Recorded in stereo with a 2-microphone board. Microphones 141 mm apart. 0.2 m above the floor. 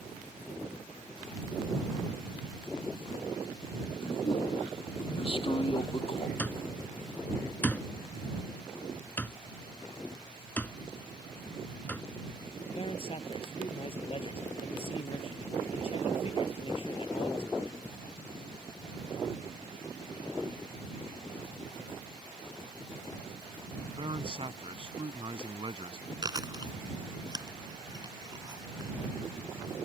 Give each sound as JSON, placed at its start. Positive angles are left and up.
{"t": 4.0, "sound": "a man speaking", "side_deg": 40}
{"t": 6.4, "sound": "an alarm clock", "side_deg": 10}
{"t": 12.7, "sound": "a man speaking", "side_deg": 40}
{"t": 23.9, "sound": "a man speaking", "side_deg": -40}
{"t": 26.2, "sound": "chewing", "side_deg": -30}